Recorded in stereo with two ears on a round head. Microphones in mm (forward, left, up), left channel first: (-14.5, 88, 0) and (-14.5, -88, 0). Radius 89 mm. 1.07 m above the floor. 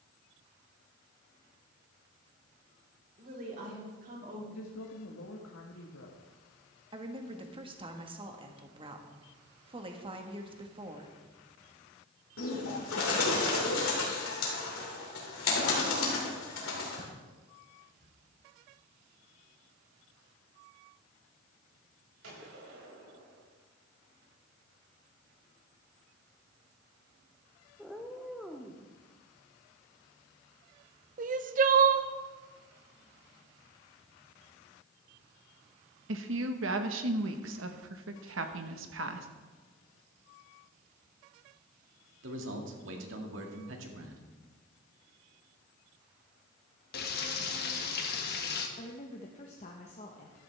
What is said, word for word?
Lily, I have come over this building from Lower Carmody Road. I remember the first time I saw Ethel Broughton, fully five years before. A few ravishing weeks of perfect happiness passed. The result waited on the word from Petrograd. I remember the first time I saw Ethel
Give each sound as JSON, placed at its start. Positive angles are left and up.
{"t": 3.2, "sound": "a woman speaking", "side_deg": -50, "distance_m": 4.0}
{"t": 4.5, "sound": "a woman speaking", "side_deg": 85, "distance_m": 1.5}
{"t": 6.9, "sound": "a woman speaking", "side_deg": -30, "distance_m": 1.5}
{"t": 12.4, "sound": "a bird", "side_deg": 75, "distance_m": 3.0}
{"t": 17.8, "sound": "whispering", "side_deg": -55, "distance_m": 2.5}
{"t": 22.2, "sound": "a gunshot", "side_deg": -80, "distance_m": 5.5}
{"t": 27.8, "sound": "a cat meowing", "side_deg": 0, "distance_m": 1.0}
{"t": 31.2, "sound": "crying", "side_deg": -40, "distance_m": 0.7}
{"t": 36.1, "sound": "a woman speaking", "side_deg": -70, "distance_m": 1.3}
{"t": 42.2, "sound": "a man speaking", "side_deg": -75, "distance_m": 2.0}
{"t": 46.9, "sound": "frying", "side_deg": 60, "distance_m": 1.7}
{"t": 48.8, "sound": "a woman speaking", "side_deg": 35, "distance_m": 1.2}